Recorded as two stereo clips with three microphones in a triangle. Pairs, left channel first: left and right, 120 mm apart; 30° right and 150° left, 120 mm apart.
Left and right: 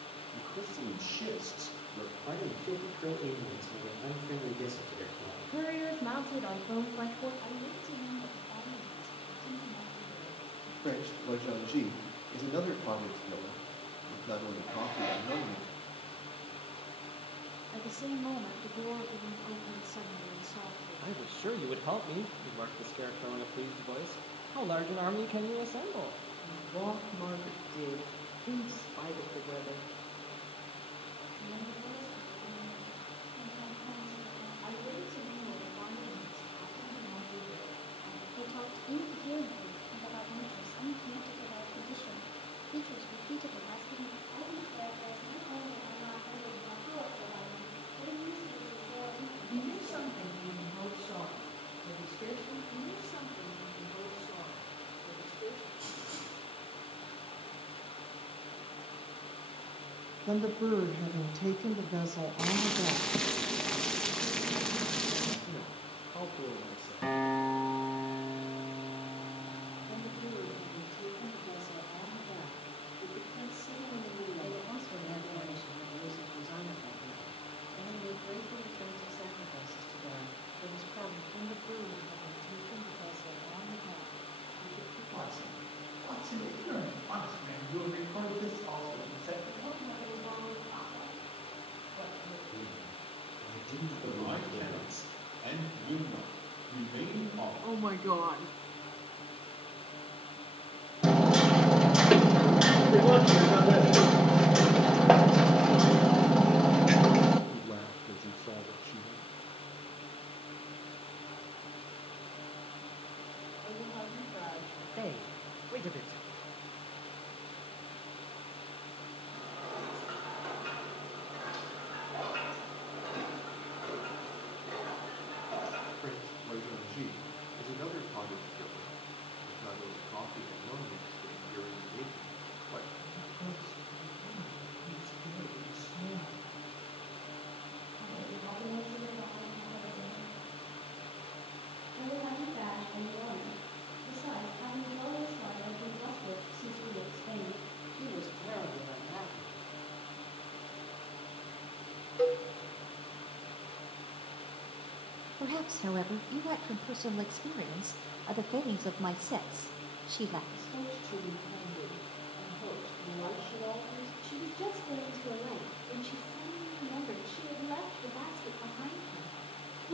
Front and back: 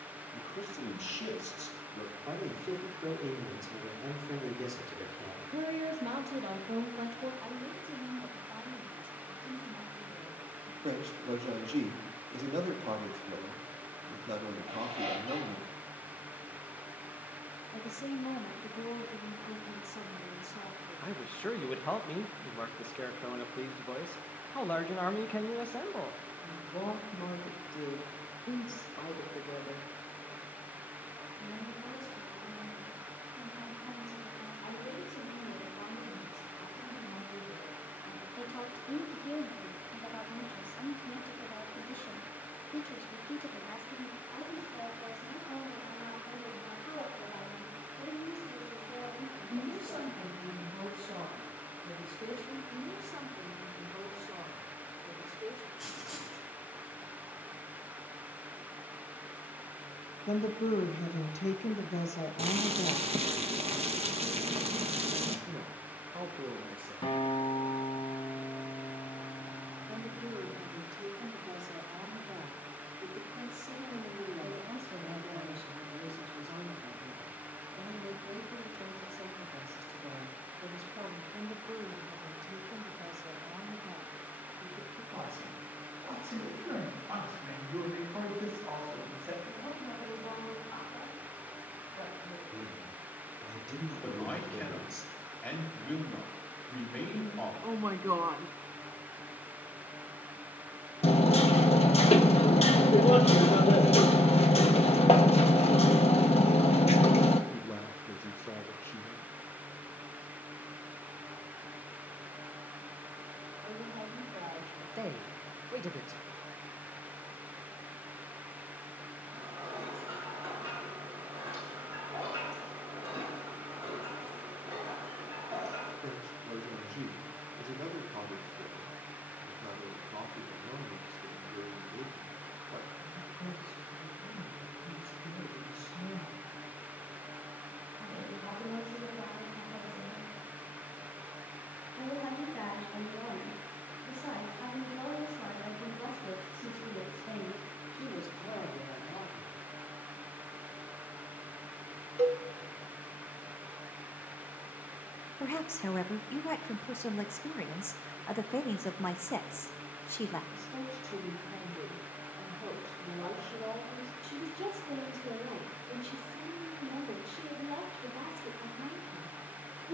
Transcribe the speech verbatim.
And criticism in shifts where climbing fifty crow aliens made an unfriendly visit to their camp. Couriers mounted on foam flexboard alerted to him that the fighting was threatening not to go. The French Wajanji is another cognitive thriller with not only coffee but numbness. At the same moment, the door of the room opened suddenly and softly. I was sure you would help me, remarked the Scarecrow in a pleased voice. How large an army can you assemble? And what Margaret did, in spite of the weather. And then the voice was low and comprehensible. I waited to him over five minutes, passing the night with her. I talked incoherently about Beatrice, unconnected with our expedition. Beatrice repeatedly asking me, "Are these characters not only unauthentic but powerful?" I am. "But in these cases, there are weaker He knew something we can both solve, but he scarcely... He knew something we can both solve, but he scarcely... Then the bird, having taken the vessel on the deck... No, I'll board myself. Then the bird, having taken the vessel on the deck, with the prince sitting in the middle of it... They were also an admonition of Ulysses' resignable him, and they made grateful returns of sacrifices to God for his pardon. Then the bird, having taken the vessel on the deck, with the prince... Watson, Watson, if you're an honest man, you'll record this also and set... I hope nobody's wrong with Papa. But with me. But I did not But I cannot, and will not, remain on... Oh my God. He laughed as he saw what she meant. I will have you back. Stay. Wait a bit. French Wajanji is another cognitive thriller with not only coffee but numbness to endure in the evening. What? Because I heard that he was dead this morning. Haven't you forgotten what you replied when Papa was ill? I will have you badged and rearmed. Besides, having a daughter as smart as I've been blessed with since we left Spain. She was terribly unhappy. Perhaps, however, you write from personal experience of the failings of my sex. She laughed. He spoke to me kindly and hoped life should always... She was just going to alight when she suddenly remembered she had left her basket behind her.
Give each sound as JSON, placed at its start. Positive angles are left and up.
{"t": 0.3, "sound": "a man speaking", "azimuth_deg": -35, "distance_m": 2.0}
{"t": 2.2, "sound": "a man speaking", "azimuth_deg": -155, "distance_m": 2.5}
{"t": 5.5, "sound": "a woman speaking", "azimuth_deg": 160, "distance_m": 1.5}
{"t": 7.4, "sound": "a woman speaking", "azimuth_deg": 75, "distance_m": 1.7}
{"t": 10.8, "sound": "a man speaking", "azimuth_deg": 125, "distance_m": 1.8}
{"t": 14.7, "sound": "a squeak", "azimuth_deg": 150, "distance_m": 4.5}
{"t": 17.7, "sound": "a woman speaking", "azimuth_deg": -5, "distance_m": 1.5}
{"t": 21.0, "sound": "a man speaking", "azimuth_deg": -105, "distance_m": 0.9}
{"t": 26.4, "sound": "a woman speaking", "azimuth_deg": 15, "distance_m": 1.4}
{"t": 31.4, "sound": "a woman speaking", "azimuth_deg": -115, "distance_m": 9.0}
{"t": 34.6, "sound": "a woman speaking", "azimuth_deg": -25, "distance_m": 3.0}
{"t": 38.4, "sound": "a woman speaking", "azimuth_deg": 45, "distance_m": 1.6}
{"t": 44.3, "sound": "a woman speaking", "azimuth_deg": -85, "distance_m": 8.5}
{"t": 49.5, "sound": "a woman speaking", "azimuth_deg": -170, "distance_m": 4.5}
{"t": 52.7, "sound": "a woman speaking", "azimuth_deg": 95, "distance_m": 3.0}
{"t": 55.8, "sound": "writing", "azimuth_deg": -125, "distance_m": 5.0}
{"t": 60.3, "sound": "a woman speaking", "azimuth_deg": -35, "distance_m": 1.0}
{"t": 62.4, "sound": "boiling", "azimuth_deg": 170, "distance_m": 0.9}
{"t": 65.5, "sound": "a man speaking", "azimuth_deg": 125, "distance_m": 1.0}
{"t": 67.0, "sound": "a guitar", "azimuth_deg": 0, "distance_m": 2.0}
{"t": 69.9, "sound": "a woman speaking", "azimuth_deg": 100, "distance_m": 2.5}
{"t": 74.4, "sound": "a woman speaking", "azimuth_deg": 180, "distance_m": 2.0}
{"t": 81.3, "sound": "a woman speaking", "azimuth_deg": -150, "distance_m": 1.3}
{"t": 85.1, "sound": "a man speaking", "azimuth_deg": -140, "distance_m": 7.0}
{"t": 89.4, "sound": "a woman speaking", "azimuth_deg": -90, "distance_m": 9.5}
{"t": 92.5, "sound": "a woman speaking", "azimuth_deg": 100, "distance_m": 3.5}
{"t": 94.0, "sound": "a man speaking", "azimuth_deg": -110, "distance_m": 3.5}
{"t": 97.6, "sound": "a woman speaking", "azimuth_deg": -145, "distance_m": 0.6}
{"t": 101.0, "sound": "hammering", "azimuth_deg": -5, "distance_m": 0.9}
{"t": 107.5, "sound": "a man speaking", "azimuth_deg": 30, "distance_m": 0.8}
{"t": 113.6, "sound": "a woman speaking", "azimuth_deg": 155, "distance_m": 2.5}
{"t": 115.0, "sound": "a man speaking", "azimuth_deg": -155, "distance_m": 0.6}
{"t": 119.3, "sound": "dishes clattering", "azimuth_deg": -145, "distance_m": 8.5}
{"t": 126.0, "sound": "a man speaking", "azimuth_deg": 170, "distance_m": 2.5}
{"t": 133.0, "sound": "a man speaking", "azimuth_deg": 0, "distance_m": 5.0}
{"t": 138.0, "sound": "a woman speaking", "azimuth_deg": -115, "distance_m": 5.0}
{"t": 142.0, "sound": "a woman speaking", "azimuth_deg": -100, "distance_m": 6.5}
{"t": 147.9, "sound": "a man speaking", "azimuth_deg": 0, "distance_m": 2.5}
{"t": 152.2, "sound": "a cowbell", "azimuth_deg": 170, "distance_m": 1.1}
{"t": 155.4, "sound": "a woman speaking", "azimuth_deg": -90, "distance_m": 0.7}
{"t": 160.5, "sound": "a woman speaking", "azimuth_deg": 90, "distance_m": 3.0}
{"t": 164.2, "sound": "a woman speaking", "azimuth_deg": 170, "distance_m": 3.5}